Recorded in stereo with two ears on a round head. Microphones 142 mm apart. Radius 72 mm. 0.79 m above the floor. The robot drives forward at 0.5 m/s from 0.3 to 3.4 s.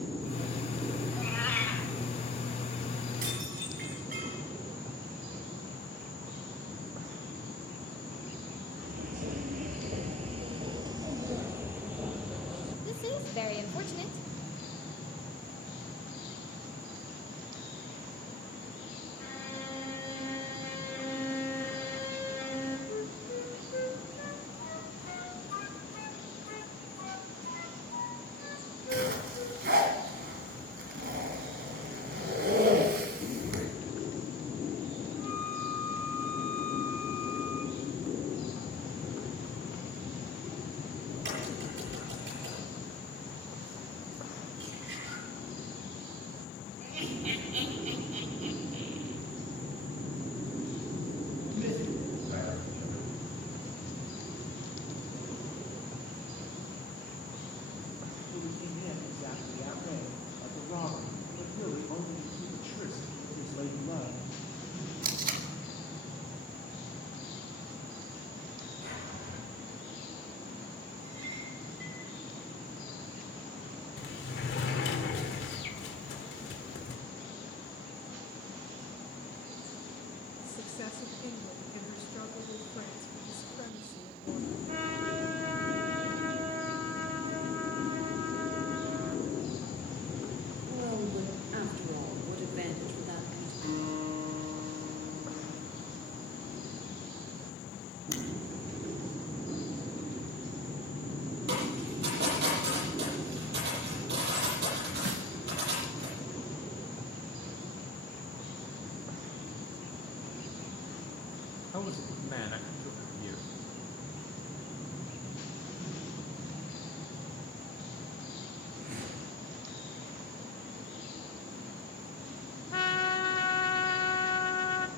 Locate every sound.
1.1 s a cat meowing: 10° left (ahead or behind), 1.6 m; by 1.9 s 15° left (ahead or behind), 1.2 m
3.2 s dishes clattering: 50° right (ahead or behind), 4.5 m; by 4.4 s 55° right (ahead or behind), 4.5 m
8.8 s footsteps: 55° right (ahead or behind), 1.4 m; by 12.8 s centre (ahead or behind), 1.9 m
12.8 s a woman speaking: 30° left (ahead or behind), 0.9 m
19.2 s a violin: 20° left (ahead or behind), 3.5 m
22.9 s a flute: 50° left (ahead or behind), 1.4 m
28.9 s a zipper: 70° right (ahead or behind), 2.5 m
35.1 s a flute: 35° left (ahead or behind), 5 m
41.1 s a crack: 70° right (ahead or behind), 10 m
46.8 s laughter: 45° right (ahead or behind), 5 m
51.5 s a man speaking: 45° right (ahead or behind), 9.5 m
58.3 s a man speaking: 35° left (ahead or behind), 1.7 m
65.0 s tape being pulled: 55° right (ahead or behind), 1.7 m
68.8 s a drawer: 65° right (ahead or behind), 7 m
71.0 s a clink: 80° right, 6.5 m
74.0 s a sliding door: 80° left, 2.0 m
80.4 s a woman speaking: 30° left (ahead or behind), 1.3 m
84.7 s a trumpet: 50° right (ahead or behind), 4 m
90.7 s a woman speaking: 50° right (ahead or behind), 1.7 m
93.6 s a guitar: 80° right, 6.5 m
98.1 s a finger snap: 20° left (ahead or behind), 2.5 m
101.5 s a dropped coin: 70° right (ahead or behind), 9.5 m
105.0 s a snare drum: 80° right, 1.7 m
111.7 s a man speaking: 25° left (ahead or behind), 0.9 m
118.7 s a whoosh: 55° right (ahead or behind), 3.5 m
122.7 s a trumpet: 30° left (ahead or behind), 0.9 m